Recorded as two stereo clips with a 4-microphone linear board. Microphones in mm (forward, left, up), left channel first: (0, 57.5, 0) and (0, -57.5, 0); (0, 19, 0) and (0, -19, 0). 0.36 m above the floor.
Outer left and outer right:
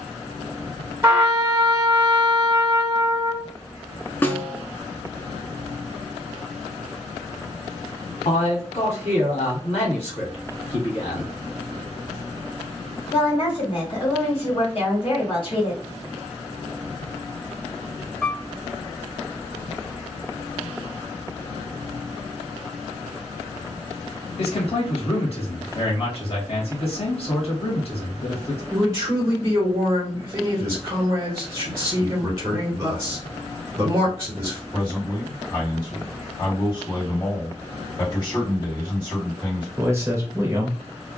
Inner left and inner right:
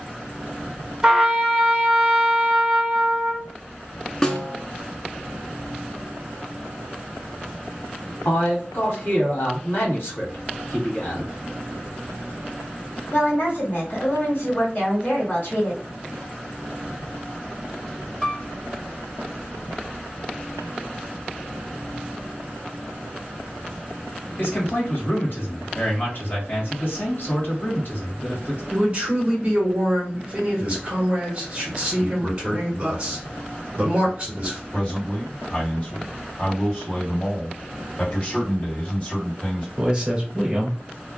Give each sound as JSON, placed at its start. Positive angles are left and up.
{"t": 1.0, "sound": "a trumpet", "side_deg": -15, "distance_m": 1.1}
{"t": 4.2, "sound": "a snare drum", "side_deg": 15, "distance_m": 0.6}
{"t": 8.2, "sound": "a man speaking", "side_deg": 65, "distance_m": 1.7}
{"t": 13.1, "sound": "a woman speaking", "side_deg": 50, "distance_m": 1.5}
{"t": 18.2, "sound": "a piano", "side_deg": 5, "distance_m": 0.9}
{"t": 24.4, "sound": "a man speaking", "side_deg": 55, "distance_m": 1.6}
{"t": 28.7, "sound": "a man speaking", "side_deg": -25, "distance_m": 1.3}
{"t": 34.7, "sound": "a man speaking", "side_deg": 35, "distance_m": 1.8}
{"t": 39.8, "sound": "a man speaking", "side_deg": -20, "distance_m": 1.0}